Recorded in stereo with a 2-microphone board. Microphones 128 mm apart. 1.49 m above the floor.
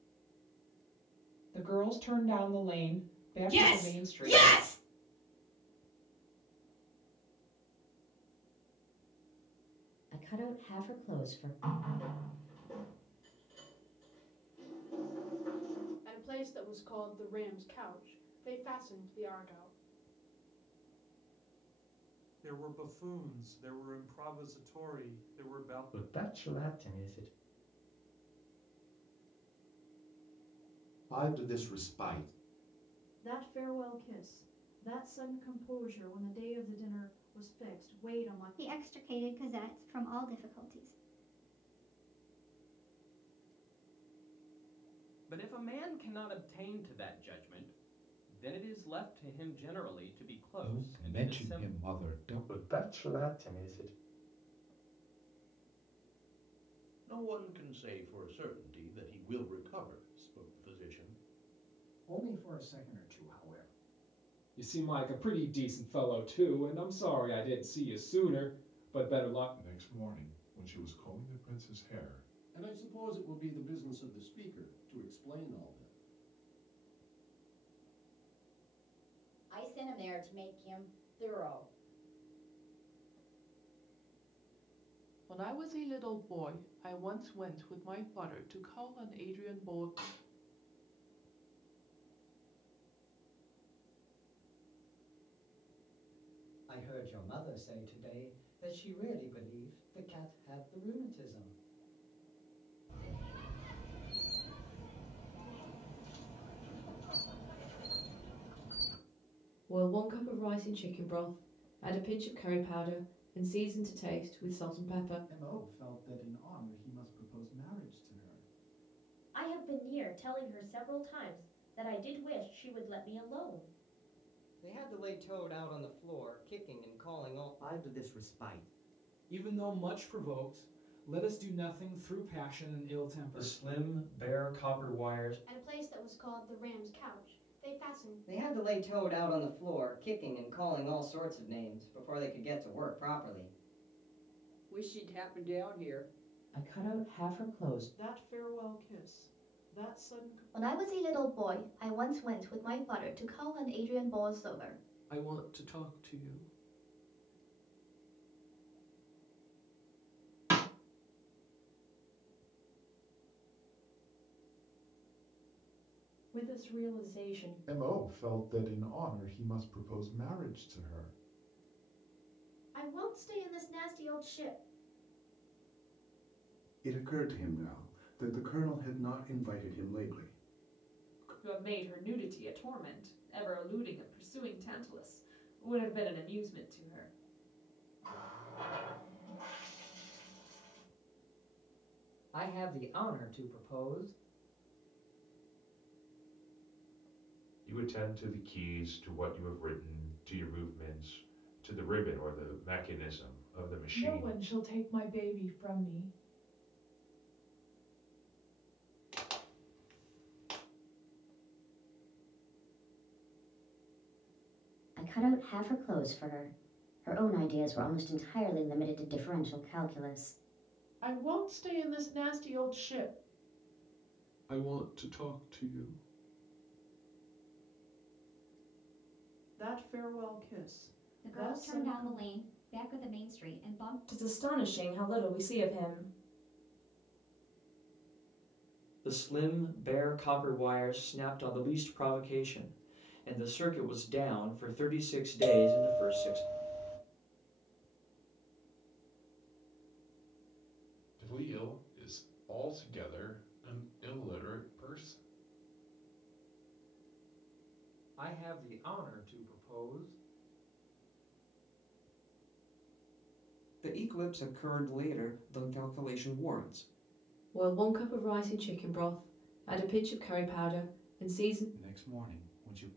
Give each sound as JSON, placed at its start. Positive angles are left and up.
{"t": 1.5, "sound": "a woman speaking", "side_deg": 50, "distance_m": 1.6}
{"t": 3.5, "sound": "a shout", "side_deg": 50, "distance_m": 1.7}
{"t": 10.1, "sound": "a woman speaking", "side_deg": 65, "distance_m": 0.6}
{"t": 11.6, "sound": "a running tap", "side_deg": 30, "distance_m": 1.6}
{"t": 16.1, "sound": "a woman speaking", "side_deg": 25, "distance_m": 1.0}
{"t": 22.4, "sound": "a man speaking", "side_deg": -25, "distance_m": 0.6}
{"t": 25.9, "sound": "a man speaking", "side_deg": 50, "distance_m": 0.6}
{"t": 31.1, "sound": "a man speaking", "side_deg": 45, "distance_m": 0.7}
{"t": 33.2, "sound": "a woman speaking", "side_deg": 65, "distance_m": 0.6}
{"t": 38.6, "sound": "a woman speaking", "side_deg": -20, "distance_m": 0.5}
{"t": 45.3, "sound": "a man speaking", "side_deg": 15, "distance_m": 0.5}
{"t": 50.6, "sound": "a man speaking", "side_deg": -65, "distance_m": 0.5}
{"t": 52.5, "sound": "a man speaking", "side_deg": 25, "distance_m": 1.0}
{"t": 57.1, "sound": "a man speaking", "side_deg": -65, "distance_m": 0.5}
{"t": 62.1, "sound": "a man speaking", "side_deg": 40, "distance_m": 1.5}
{"t": 64.6, "sound": "a man speaking", "side_deg": 50, "distance_m": 0.5}
{"t": 69.6, "sound": "a man speaking", "side_deg": 65, "distance_m": 1.3}
{"t": 72.5, "sound": "a man speaking", "side_deg": 60, "distance_m": 1.5}
{"t": 79.5, "sound": "a woman speaking", "side_deg": 65, "distance_m": 1.1}
{"t": 85.3, "sound": "a woman speaking", "side_deg": 0, "distance_m": 0.5}
{"t": 90.0, "sound": "a snare drum", "side_deg": 40, "distance_m": 1.6}
{"t": 96.7, "sound": "a man speaking", "side_deg": 45, "distance_m": 1.6}
{"t": 102.9, "sound": "a squeak", "side_deg": 55, "distance_m": 1.4}
{"t": 109.7, "sound": "a woman speaking", "side_deg": 55, "distance_m": 0.7}
{"t": 115.3, "sound": "a man speaking", "side_deg": 65, "distance_m": 1.5}
{"t": 119.3, "sound": "a woman speaking", "side_deg": 80, "distance_m": 1.1}
{"t": 124.6, "sound": "a man speaking", "side_deg": 45, "distance_m": 0.6}
{"t": 127.6, "sound": "a man speaking", "side_deg": 15, "distance_m": 0.6}
{"t": 129.3, "sound": "a man speaking", "side_deg": -25, "distance_m": 0.7}
{"t": 133.3, "sound": "a man speaking", "side_deg": 50, "distance_m": 1.7}
{"t": 135.5, "sound": "a woman speaking", "side_deg": 55, "distance_m": 1.6}
{"t": 138.3, "sound": "a man speaking", "side_deg": 75, "distance_m": 1.4}
{"t": 144.7, "sound": "a woman speaking", "side_deg": -10, "distance_m": 0.5}
{"t": 146.5, "sound": "a woman speaking", "side_deg": 60, "distance_m": 0.9}
{"t": 148.0, "sound": "a woman speaking", "side_deg": 55, "distance_m": 0.6}
{"t": 150.5, "sound": "a woman speaking", "side_deg": -10, "distance_m": 1.2}
{"t": 155.1, "sound": "a woman speaking", "side_deg": 15, "distance_m": 0.7}
{"t": 160.5, "sound": "a snare drum", "side_deg": -20, "distance_m": 0.9}
{"t": 166.3, "sound": "a woman speaking", "side_deg": 45, "distance_m": 1.6}
{"t": 167.7, "sound": "a man speaking", "side_deg": -30, "distance_m": 0.7}
{"t": 172.7, "sound": "a woman speaking", "side_deg": 60, "distance_m": 1.4}
{"t": 176.8, "sound": "a man speaking", "side_deg": 35, "distance_m": 1.5}
{"t": 181.4, "sound": "a woman speaking", "side_deg": 45, "distance_m": 1.7}
{"t": 188.0, "sound": "a running tap", "side_deg": 30, "distance_m": 1.4}
{"t": 192.3, "sound": "a man speaking", "side_deg": 70, "distance_m": 0.9}
{"t": 197.7, "sound": "a man speaking", "side_deg": 45, "distance_m": 1.4}
{"t": 203.9, "sound": "a woman speaking", "side_deg": 55, "distance_m": 1.5}
{"t": 209.1, "sound": "a crack", "side_deg": -10, "distance_m": 0.9}
{"t": 215.0, "sound": "a woman speaking", "side_deg": 10, "distance_m": 0.7}
{"t": 221.0, "sound": "a woman speaking", "side_deg": -60, "distance_m": 0.6}
{"t": 224.5, "sound": "a woman speaking", "side_deg": -5, "distance_m": 0.6}
{"t": 229.6, "sound": "a woman speaking", "side_deg": -15, "distance_m": 0.8}
{"t": 231.2, "sound": "a woman speaking", "side_deg": 60, "distance_m": 0.9}
{"t": 234.1, "sound": "a woman speaking", "side_deg": 50, "distance_m": 1.0}
{"t": 239.1, "sound": "a man speaking", "side_deg": 60, "distance_m": 0.7}
{"t": 245.4, "sound": "a bell", "side_deg": 25, "distance_m": 1.4}
{"t": 251.2, "sound": "a man speaking", "side_deg": 35, "distance_m": 0.8}
{"t": 258.2, "sound": "a man speaking", "side_deg": -25, "distance_m": 0.7}
{"t": 263.8, "sound": "a man speaking", "side_deg": 55, "distance_m": 0.7}
{"t": 267.5, "sound": "a woman speaking", "side_deg": 50, "distance_m": 1.1}
{"t": 271.8, "sound": "a man speaking", "side_deg": -50, "distance_m": 0.7}